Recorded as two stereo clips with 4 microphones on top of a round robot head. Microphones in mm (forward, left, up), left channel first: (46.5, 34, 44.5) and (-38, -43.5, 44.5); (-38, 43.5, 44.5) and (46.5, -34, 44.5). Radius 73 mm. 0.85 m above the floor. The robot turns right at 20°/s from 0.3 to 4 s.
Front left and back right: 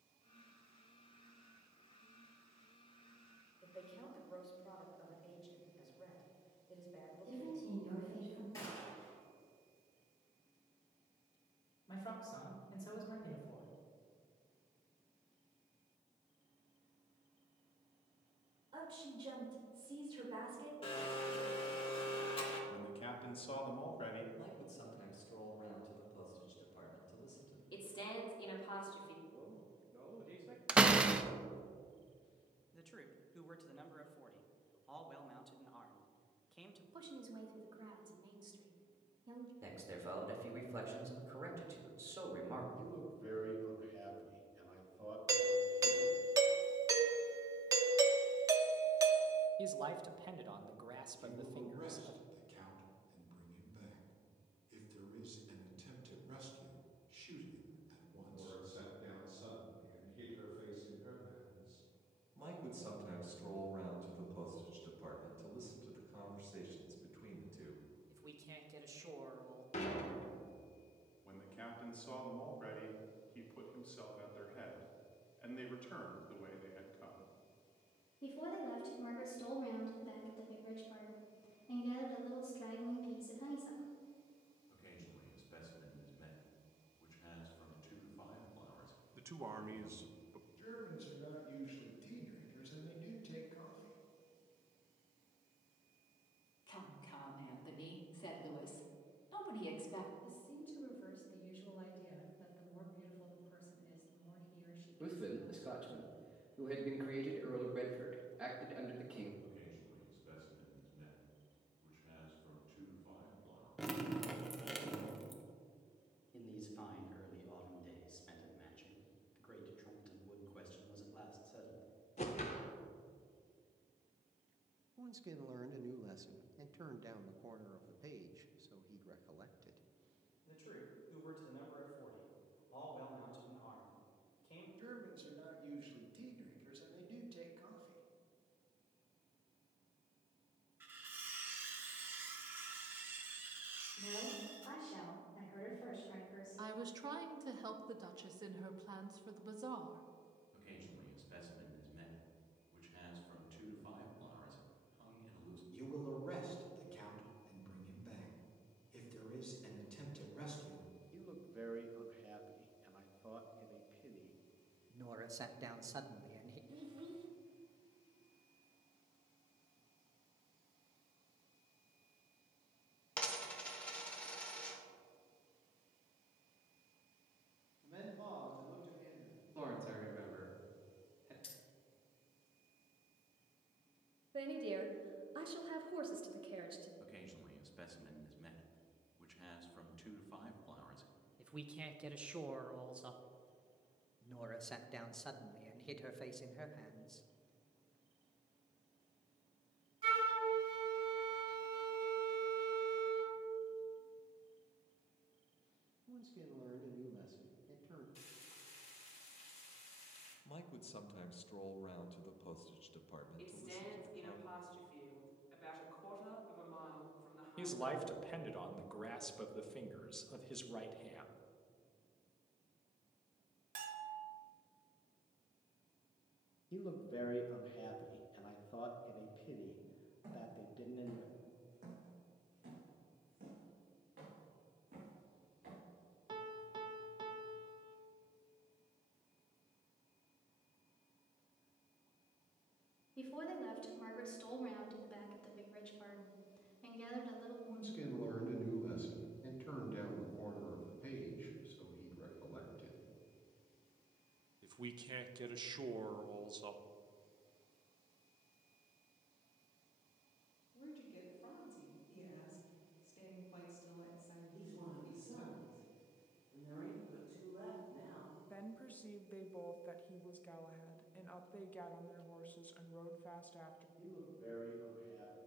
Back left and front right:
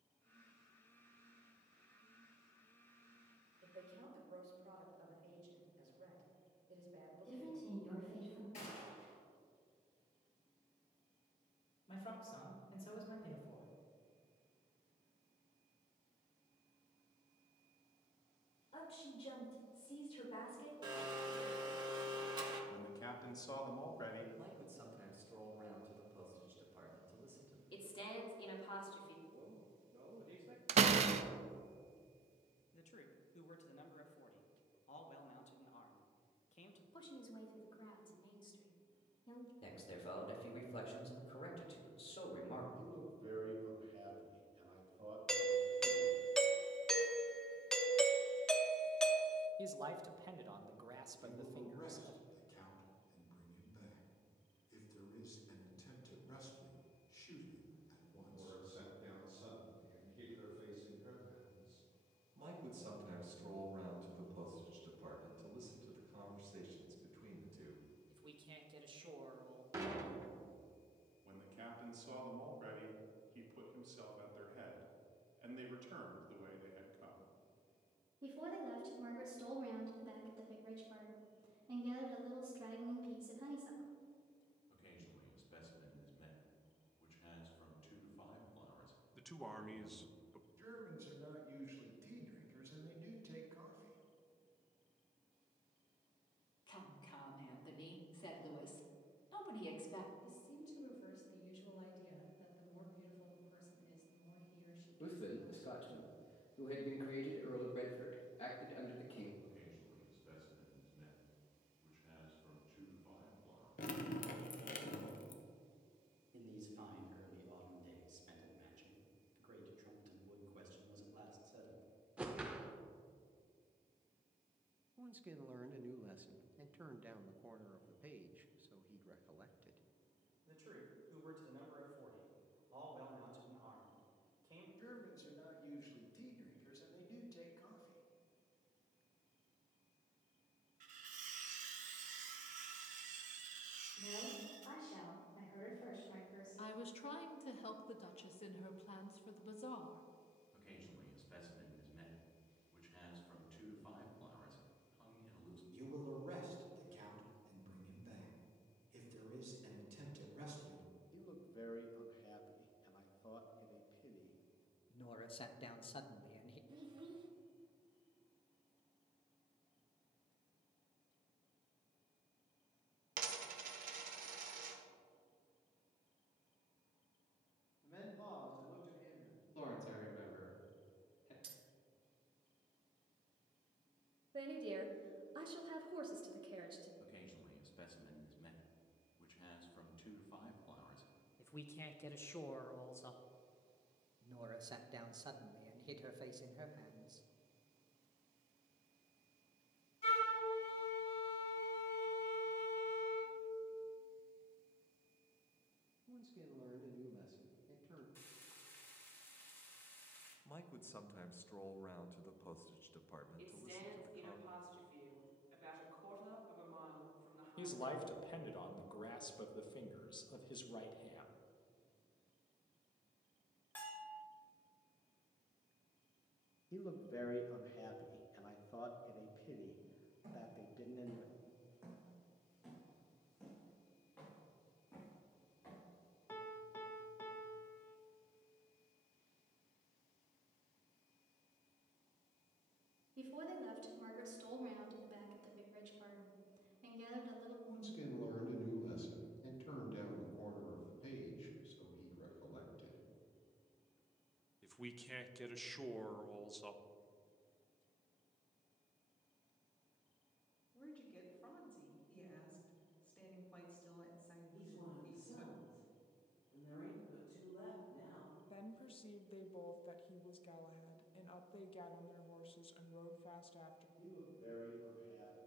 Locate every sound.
3.6 s a woman speaking: 55° right, 4 m; by 7.8 s 45° right, 4 m
7.2 s a woman speaking: 140° right, 3.5 m
8.5 s a gunshot: 110° left, 2.5 m
11.9 s a man speaking: 95° left, 3 m
18.7 s a woman speaking: 175° left, 3.5 m
20.8 s a blender: 5° left, 1.4 m
22.7 s a man speaking: 80° left, 1.2 m
24.3 s a man speaking: 25° left, 2.5 m
27.7 s a woman speaking: 90° left, 1.9 m
29.2 s a man speaking: 70° right, 1.2 m
30.7 s a door slam: 55° right, 0.6 m
32.7 s a man speaking: 130° left, 1.1 m
36.9 s a woman speaking: straight behind, 1.6 m
39.6 s a man speaking: 160° left, 2.0 m
42.8 s a man speaking: 75° right, 3 m
45.3 s a doorbell: 145° right, 1.1 m
49.6 s a man speaking: 95° right, 0.7 m
51.2 s a man speaking: 170° right, 2.5 m
58.1 s a man speaking: 95° right, 2.5 m
62.4 s a man speaking: 70° right, 3.5 m
68.1 s a man speaking: 80° right, 1.1 m
69.7 s dishes clattering: 20° left, 1.3 m
71.2 s a man speaking: 35° right, 2 m
78.2 s a woman speaking: 5° left, 2.0 m
84.7 s a man speaking: 100° left, 2 m
89.2 s a man speaking: 135° right, 0.7 m
90.6 s a man speaking: 20° left, 3 m
96.7 s a woman speaking: 90° left, 1.8 m
100.2 s a woman speaking: 115° left, 3 m
105.0 s a man speaking: 145° left, 1.1 m
109.4 s a man speaking: 130° right, 3 m
113.8 s dripping: 135° left, 0.8 m
116.3 s a man speaking: 35° right, 2.5 m
122.2 s a whoosh: 35° left, 0.5 m
125.0 s a man speaking: 105° right, 0.6 m
130.4 s a man speaking: 5° left, 3.5 m
134.8 s a man speaking: 170° right, 1.5 m
140.8 s cutlery clinking: 65° right, 0.9 m
144.0 s a woman speaking: 100° left, 3 m
146.6 s a woman speaking: 165° left, 0.8 m
150.5 s a man speaking: 140° right, 3 m
155.7 s a man speaking: 40° right, 4 m
161.1 s a man speaking: 150° left, 1.0 m
164.9 s a man speaking: 165° left, 0.7 m
166.7 s a child speaking: 90° right, 1.2 m
173.2 s a dropped coin: 35° right, 1.1 m
177.8 s a man speaking: 165° right, 1.5 m
179.6 s a man speaking: 155° left, 2 m
181.4 s keys jangling: straight ahead, 1.2 m
184.3 s a woman speaking: 90° right, 1.3 m
187.0 s a man speaking: 135° left, 1.1 m
191.4 s a man speaking: 160° left, 0.5 m
194.2 s a man speaking: 40° right, 0.7 m
200.0 s a flute: 175° left, 1.6 m
206.1 s a man speaking: 90° right, 0.9 m
208.2 s frying: 70° left, 1.9 m
210.4 s a man speaking: 70° left, 0.6 m
213.4 s a woman speaking: 45° right, 3 m
217.6 s a man speaking: 125° left, 0.9 m
223.8 s a bell: 150° right, 1.2 m
226.7 s a man speaking: 80° left, 0.8 m
230.2 s footsteps: 80° right, 3.5 m; by 235.8 s 160° right, 6.5 m
236.3 s a piano: 160° right, 0.8 m
243.2 s a woman speaking: 35° right, 2.5 m
247.7 s a man speaking: 115° left, 2.5 m
254.6 s a man speaking: 135° right, 0.6 m
260.7 s a woman speaking: 60° left, 2 m
264.5 s a woman speaking: 175° left, 3.5 m
268.5 s a woman speaking: 115° left, 0.7 m
274.0 s a man speaking: 120° left, 3 m